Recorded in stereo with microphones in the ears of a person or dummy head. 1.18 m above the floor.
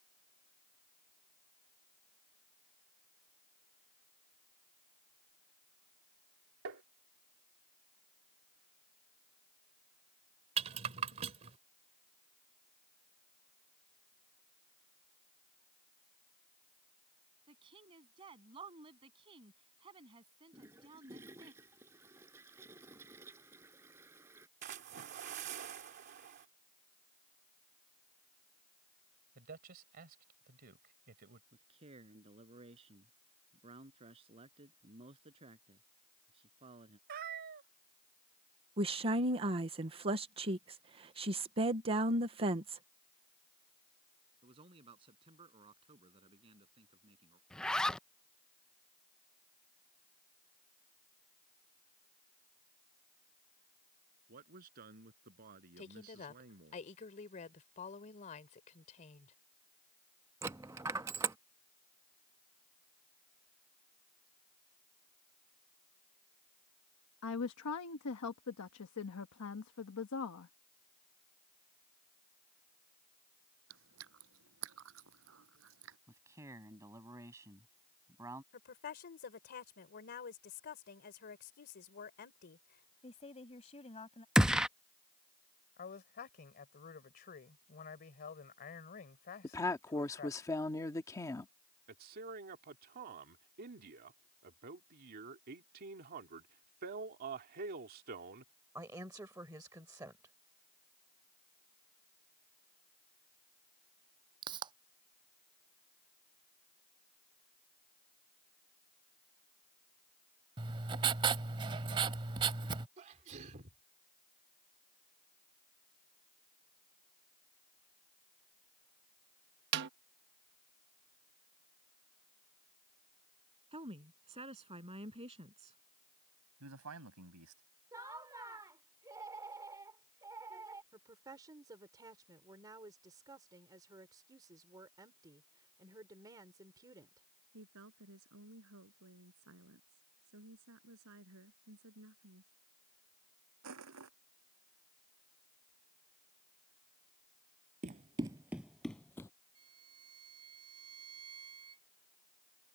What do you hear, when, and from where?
6.7 s tapping: 70° right (ahead or behind)
10.6 s a rattle: 35° right (ahead or behind)
17.5 s a woman speaking: 30° right (ahead or behind)
20.5 s a toilet flushing: 15° right (ahead or behind)
24.6 s a splash: 50° right (ahead or behind)
29.4 s a man speaking: 50° right (ahead or behind)
31.5 s a man speaking: 30° right (ahead or behind)
37.1 s a cat meowing: 50° right (ahead or behind)
38.8 s a woman speaking: 25° right (ahead or behind)
44.4 s a man speaking: 30° right (ahead or behind)
47.5 s a zipper: 5° left (ahead or behind)
54.3 s a man speaking: 45° right (ahead or behind)
55.8 s a woman speaking: 35° left (ahead or behind)
60.4 s a dropped coin: 15° right (ahead or behind)
67.2 s a woman speaking: 80° left
73.7 s chewing: 70° right (ahead or behind)
76.1 s a man speaking: 15° right (ahead or behind)
78.5 s a woman speaking: 50° left (ahead or behind)
83.0 s a woman speaking: 30° left (ahead or behind)
84.3 s a gunshot: 5° right (ahead or behind)
85.8 s a man speaking: 45° left (ahead or behind)
89.4 s a woman speaking: 15° left (ahead or behind)
91.9 s a man speaking: 50° right (ahead or behind)
98.8 s a woman speaking: 10° right (ahead or behind)
104.4 s a pop: 25° right (ahead or behind)
110.6 s writing: 30° right (ahead or behind)
113.0 s a sneeze: 35° right (ahead or behind)
119.7 s a snare drum: 60° right (ahead or behind)
123.7 s a woman speaking: 25° right (ahead or behind)
126.6 s a man speaking: 85° right
127.9 s laughter: 15° right (ahead or behind)
130.9 s a woman speaking: 20° right (ahead or behind)
137.5 s a woman speaking: 70° right (ahead or behind)
143.6 s crushing: 80° right
147.8 s running footsteps: 40° right (ahead or behind); by 149.3 s 15° left (ahead or behind)
149.6 s a violin: 25° right (ahead or behind)